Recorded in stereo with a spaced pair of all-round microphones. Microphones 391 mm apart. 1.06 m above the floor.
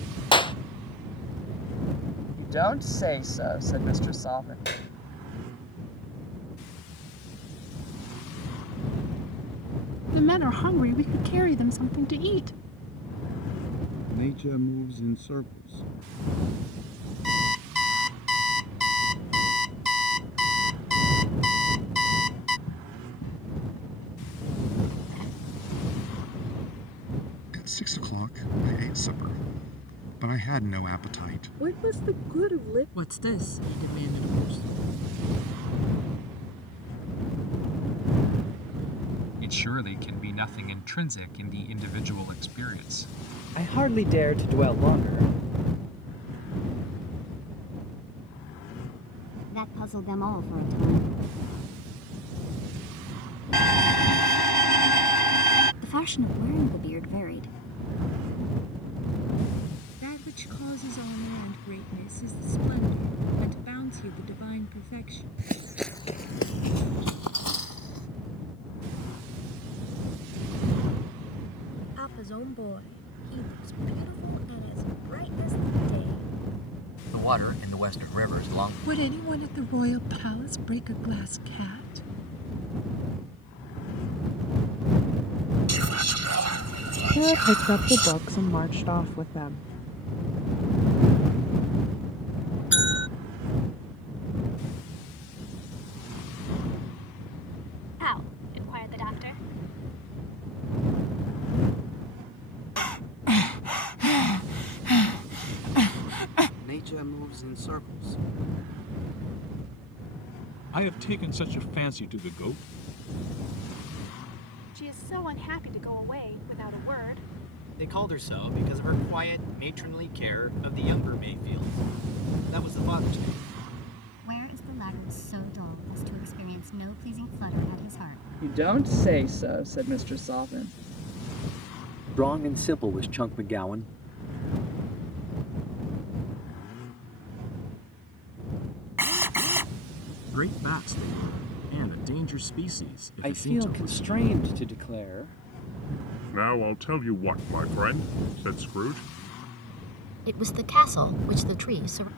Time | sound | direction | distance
0.3 | a clap | 15° left (ahead or behind) | ?
2.4 | a woman speaking | 10° left (ahead or behind) | ?
4.7 | a clap | 25° left (ahead or behind) | ?
10.1 | a woman speaking | 50° left (ahead or behind) | ?
14.1 | a man speaking | 50° left (ahead or behind) | ?
17.2 | an alarm clock | 70° right (ahead or behind) | ?
22.7 | running footsteps | 65° left (ahead or behind) | ?
27.5 | a man speaking | 30° left (ahead or behind) | ?
31.6 | a woman speaking | 35° right (ahead or behind) | ?
33.0 | a woman speaking | 50° left (ahead or behind) | ?
39.4 | a man speaking | 45° left (ahead or behind) | ?
43.5 | a man speaking | 20° left (ahead or behind) | ?
49.5 | a woman speaking | 45° left (ahead or behind) | ?
53.5 | a violin | 75° left (ahead or behind) | ?
55.8 | a woman speaking | 50° left (ahead or behind) | ?
60.0 | a woman speaking | 45° left (ahead or behind) | ?
65.4 | running footsteps | 30° right (ahead or behind) | ?
72.0 | a woman speaking | 35° left (ahead or behind) | ?
77.1 | a man speaking | 70° left (ahead or behind) | ?
78.9 | a woman speaking | 35° left (ahead or behind) | ?
85.7 | whispering | 40° right (ahead or behind) | ?
87.1 | a woman speaking | 15° left (ahead or behind) | ?
92.7 | a bell | 30° left (ahead or behind) | ?
98.0 | a woman speaking | 65° left (ahead or behind) | ?
102.8 | breathing | 70° left (ahead or behind) | ?
106.6 | a man speaking | 50° left (ahead or behind) | ?
110.7 | a man speaking | 55° left (ahead or behind) | ?
114.8 | a woman speaking | 85° left | ?
117.8 | a man speaking | 60° left (ahead or behind) | ?
124.2 | a woman speaking | 40° right (ahead or behind) | ?
128.4 | a woman speaking | 25° right (ahead or behind) | ?
132.2 | a man speaking | 5° left (ahead or behind) | ?
139.0 | a drill | 5° right (ahead or behind) | ?
140.3 | a man speaking | 55° left (ahead or behind) | ?
143.2 | a man speaking | 20° left (ahead or behind) | ?
146.3 | a man speaking | 40° left (ahead or behind) | ?
150.3 | a woman speaking | 50° right (ahead or behind) | ?